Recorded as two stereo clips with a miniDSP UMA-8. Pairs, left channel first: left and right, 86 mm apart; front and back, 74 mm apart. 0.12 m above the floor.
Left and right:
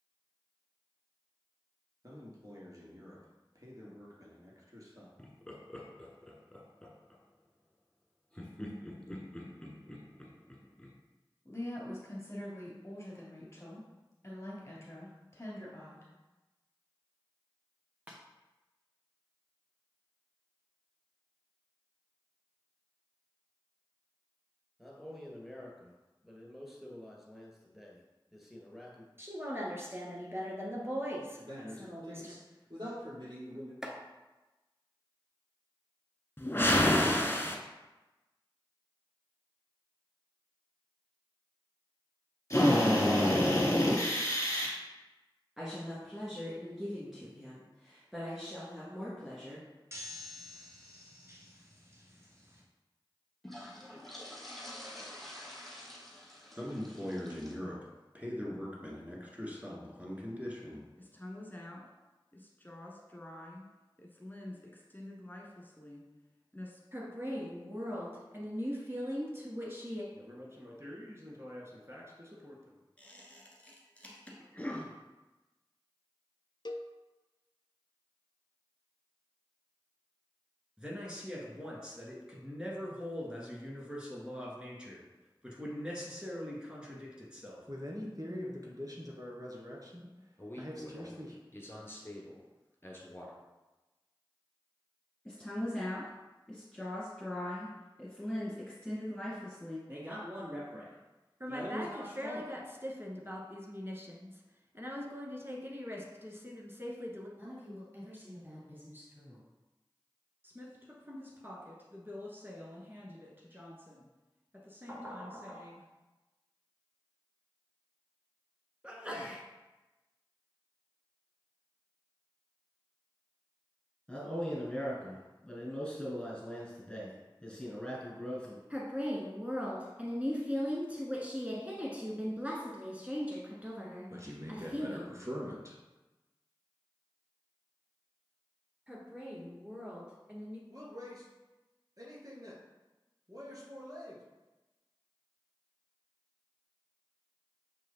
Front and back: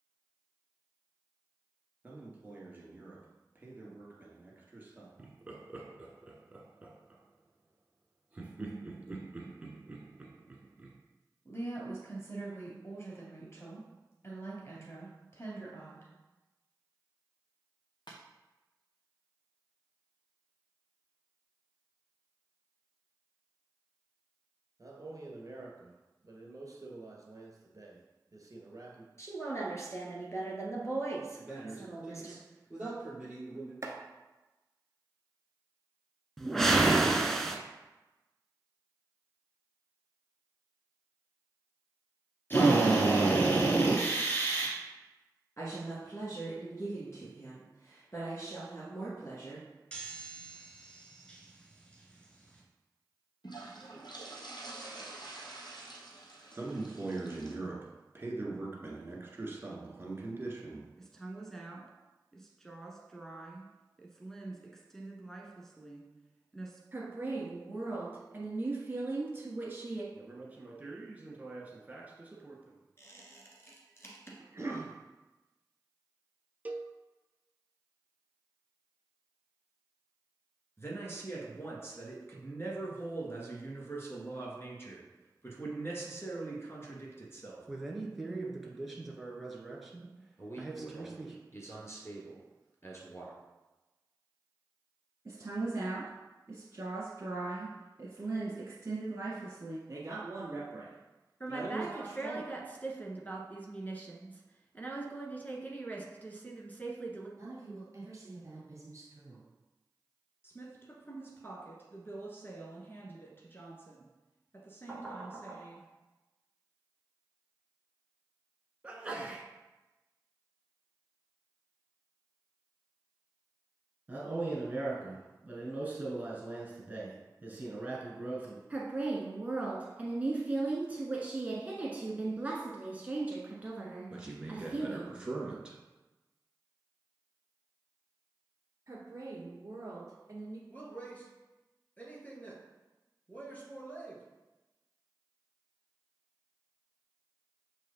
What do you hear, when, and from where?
2.0 s a man speaking: 120° right, 2.0 m
5.2 s laughter: 150° left, 1.2 m
11.4 s a woman speaking: 40° left, 2.5 m
18.1 s tapping: 15° right, 1.8 m
24.8 s a man speaking: 175° right, 1.6 m
29.2 s a woman speaking: 35° right, 2.0 m
31.4 s a man speaking: 100° right, 2.5 m
33.8 s chopping: 170° right, 0.9 m
36.4 s a whoosh: 75° left, 0.7 m
42.5 s a drill: 50° left, 2.5 m
45.6 s a woman speaking: 5° right, 1.7 m
49.9 s a chime: 65° right, 1.5 m
53.4 s a toilet flushing: straight ahead, 1.5 m
56.6 s a man speaking: 150° right, 1.7 m
61.0 s a woman speaking: 75° left, 1.1 m
66.9 s a woman speaking: 135° right, 1.9 m
70.1 s a man speaking: 125° right, 1.6 m
73.0 s a squeak: 25° left, 1.4 m
74.4 s a cough: 155° left, 1.5 m
76.7 s a cowbell: 115° left, 0.5 m
80.8 s a man speaking: 20° right, 1.8 m
87.7 s a man speaking: 95° right, 1.5 m
90.4 s a man speaking: 35° left, 1.7 m
95.2 s a woman speaking: 160° left, 1.8 m
99.9 s a man speaking: 150° right, 1.8 m
101.4 s a woman speaking: 50° right, 1.2 m
107.4 s a woman speaking: 150° right, 2 m
110.4 s a woman speaking: 40° right, 1.3 m
114.9 s knocking: 90° right, 1.5 m
118.8 s a sneeze: 145° right, 1.1 m
124.1 s a man speaking: 155° left, 1.9 m
128.7 s a woman speaking: 145° right, 1.1 m
134.1 s a man speaking: 115° right, 1.9 m
138.9 s a woman speaking: 165° right, 1.5 m
140.7 s a man speaking: 65° right, 2 m